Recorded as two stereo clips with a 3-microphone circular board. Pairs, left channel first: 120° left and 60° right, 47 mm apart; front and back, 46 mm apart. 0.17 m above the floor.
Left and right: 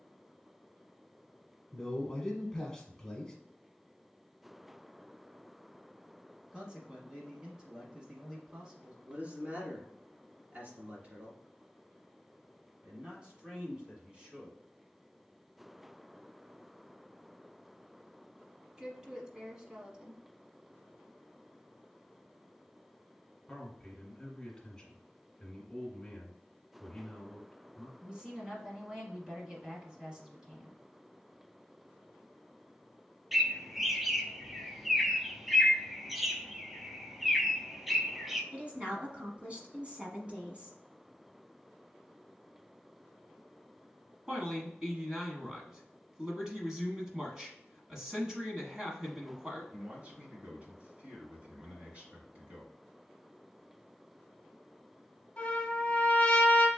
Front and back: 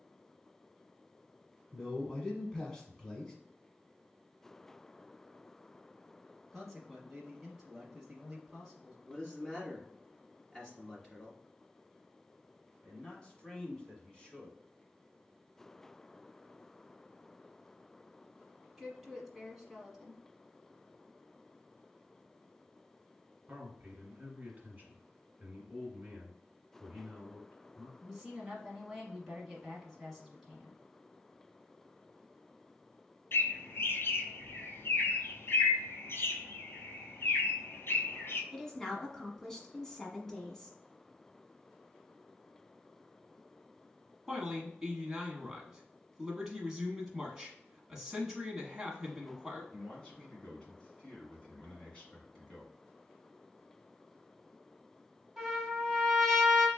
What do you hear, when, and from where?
1.7 s a man speaking: 60° left, 1.2 m
6.5 s a man speaking: 100° right, 1.1 m
9.1 s a man speaking: 70° right, 1.6 m
12.8 s a man speaking: 35° right, 1.4 m
18.8 s a woman speaking: 105° right, 1.1 m
23.5 s a man speaking: 170° right, 1.5 m
28.0 s a woman speaking: 95° right, 1.1 m
33.3 s a bird: 25° left, 0.8 m
38.5 s a woman speaking: 70° right, 1.3 m
44.3 s a man speaking: 115° right, 1.2 m
49.7 s a man speaking: 60° right, 1.6 m
55.4 s a trumpet: 100° left, 1.2 m